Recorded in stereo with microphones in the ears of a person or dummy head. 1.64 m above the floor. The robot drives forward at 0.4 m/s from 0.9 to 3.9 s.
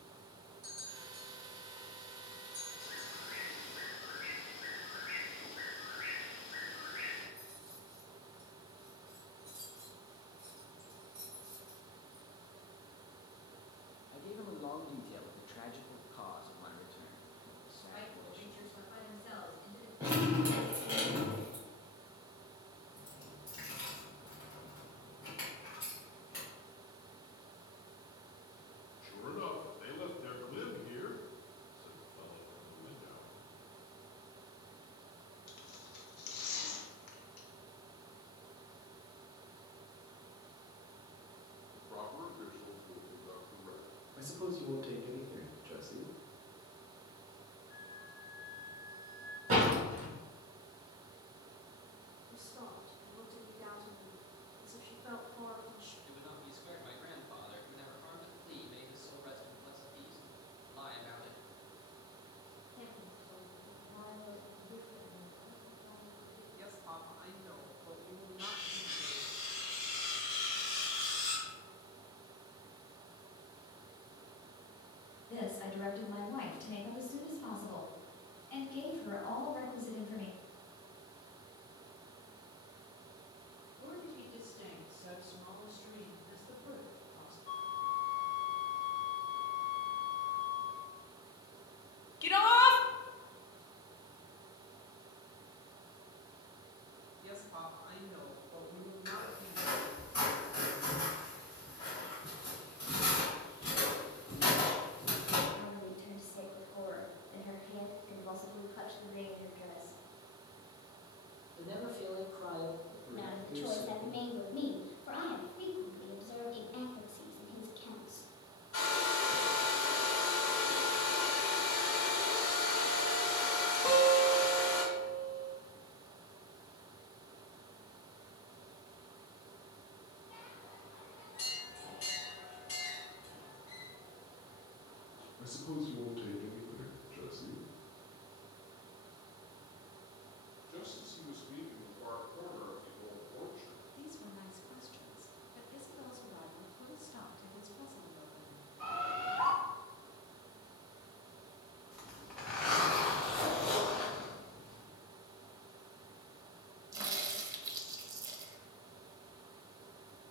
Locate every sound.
0.6 s a bell: 60° right (ahead or behind), 1.4 m; by 3.1 s 40° right (ahead or behind), 1.7 m
2.8 s a bird: 65° left (ahead or behind), 0.7 m; by 7.2 s 40° left (ahead or behind), 0.9 m
7.3 s keys jangling: 15° right (ahead or behind), 0.7 m
14.1 s a man speaking: 30° left (ahead or behind), 0.5 m
17.7 s a woman speaking: 55° left (ahead or behind), 1.7 m
20.0 s dripping: 15° right (ahead or behind), 1.4 m
22.9 s a dropped coin: 25° left (ahead or behind), 1.7 m
29.0 s a man speaking: 55° left (ahead or behind), 0.8 m
35.5 s tearing paper: 55° left (ahead or behind), 0.5 m
41.7 s a man speaking: centre (ahead or behind), 0.5 m
44.2 s a man speaking: 20° right (ahead or behind), 0.8 m
47.7 s a flute: 55° left (ahead or behind), 0.9 m
49.5 s a door slam: 40° right (ahead or behind), 0.8 m
52.3 s a woman speaking: 20° right (ahead or behind), 0.9 m
56.0 s a man speaking: centre (ahead or behind), 1.0 m
62.7 s a woman speaking: 35° left (ahead or behind), 1.4 m
66.5 s a woman speaking: 15° right (ahead or behind), 0.5 m
68.4 s cutlery clinking: 5° right (ahead or behind), 1.6 m
75.3 s a woman speaking: 15° left (ahead or behind), 1.5 m
83.8 s a woman speaking: 45° right (ahead or behind), 0.7 m
87.5 s a flute: 45° left (ahead or behind), 1.1 m
92.2 s a shout: 20° left (ahead or behind), 0.7 m
97.2 s a woman speaking: 30° right (ahead or behind), 0.9 m
99.0 s a squeak: 30° left (ahead or behind), 2.0 m
105.6 s a woman speaking: 50° left (ahead or behind), 1.1 m
111.6 s a man speaking: 20° right (ahead or behind), 1.3 m
113.1 s a woman speaking: 40° left (ahead or behind), 1.1 m
118.7 s a hair dryer: 80° left, 1.6 m
123.8 s a guitar: 25° left (ahead or behind), 1.4 m
130.3 s a bell: 35° left (ahead or behind), 1.5 m
135.4 s a man speaking: 35° left (ahead or behind), 0.9 m
140.7 s a man speaking: 20° right (ahead or behind), 1.7 m
144.0 s a woman speaking: 55° left (ahead or behind), 0.8 m
148.8 s a bird: centre (ahead or behind), 1.4 m
151.9 s a zipper: centre (ahead or behind), 1.0 m
156.9 s a crack: 20° right (ahead or behind), 0.5 m